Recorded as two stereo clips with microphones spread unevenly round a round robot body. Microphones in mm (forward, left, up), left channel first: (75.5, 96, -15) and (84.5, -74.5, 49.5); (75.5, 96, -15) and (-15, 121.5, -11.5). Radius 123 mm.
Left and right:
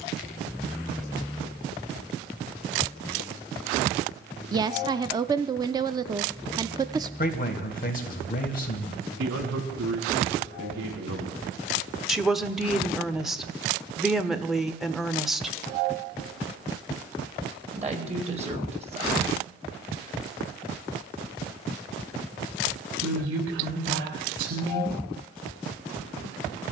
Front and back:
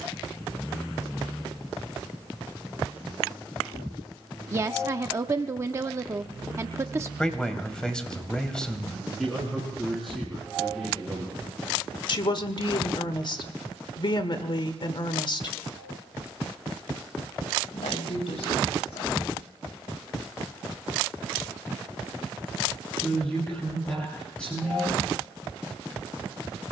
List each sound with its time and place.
4.5 s a woman speaking: 175° right, 0.6 m
7.2 s a man speaking: 65° left, 2.5 m
9.2 s a man speaking: 105° right, 5 m
12.1 s a woman speaking: 10° left, 1.4 m
17.7 s a woman speaking: 30° right, 3.5 m
23.0 s a woman speaking: 100° right, 7.5 m